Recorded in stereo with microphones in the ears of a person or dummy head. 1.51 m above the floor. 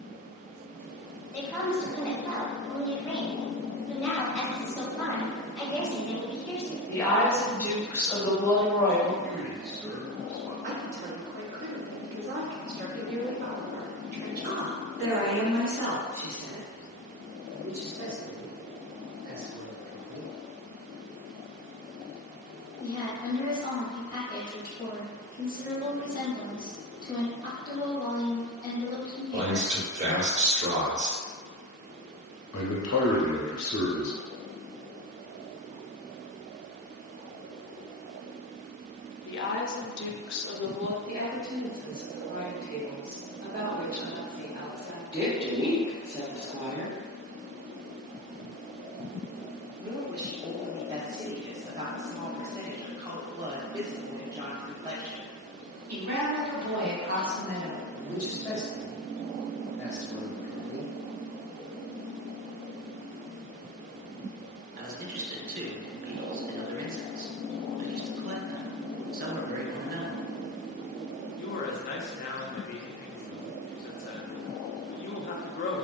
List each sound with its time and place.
1.3 s a woman speaking: centre (ahead or behind), 0.8 m
6.9 s a woman speaking: 15° left (ahead or behind), 0.9 m
9.2 s a man speaking: centre (ahead or behind), 1.2 m
10.6 s a woman speaking: 55° right (ahead or behind), 0.8 m
14.4 s a woman speaking: 40° right (ahead or behind), 1.8 m
17.5 s a man speaking: 75° right (ahead or behind), 1.0 m
22.8 s a woman speaking: 15° right (ahead or behind), 1.6 m
29.3 s a man speaking: 40° right (ahead or behind), 1.1 m
32.5 s a man speaking: 85° left, 0.8 m
39.2 s a woman speaking: 60° left (ahead or behind), 0.5 m
41.0 s a woman speaking: 45° right (ahead or behind), 1.6 m
45.1 s a woman speaking: 20° right (ahead or behind), 0.9 m
49.8 s a woman speaking: 20° right (ahead or behind), 0.6 m
55.9 s a woman speaking: 55° right (ahead or behind), 1.2 m
57.9 s a man speaking: 10° left (ahead or behind), 1.0 m
64.8 s a man speaking: 45° right (ahead or behind), 0.6 m
71.4 s a man speaking: 50° left (ahead or behind), 0.5 m